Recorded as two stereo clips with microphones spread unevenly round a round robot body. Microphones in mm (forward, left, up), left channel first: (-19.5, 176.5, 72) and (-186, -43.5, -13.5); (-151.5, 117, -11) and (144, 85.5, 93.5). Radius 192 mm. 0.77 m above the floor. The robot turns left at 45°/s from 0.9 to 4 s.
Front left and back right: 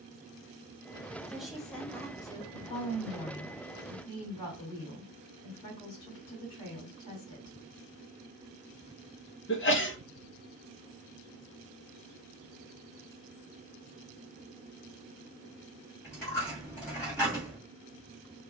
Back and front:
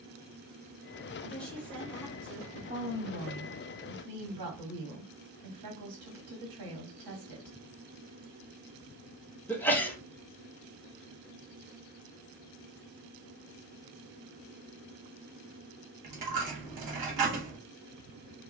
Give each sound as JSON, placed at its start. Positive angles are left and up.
{"t": 1.2, "sound": "a woman speaking", "azimuth_deg": -160, "distance_m": 0.9}
{"t": 2.5, "sound": "a woman speaking", "azimuth_deg": 75, "distance_m": 1.6}
{"t": 9.5, "sound": "a sneeze", "azimuth_deg": 110, "distance_m": 0.8}
{"t": 16.0, "sound": "a dropped coin", "azimuth_deg": -30, "distance_m": 0.7}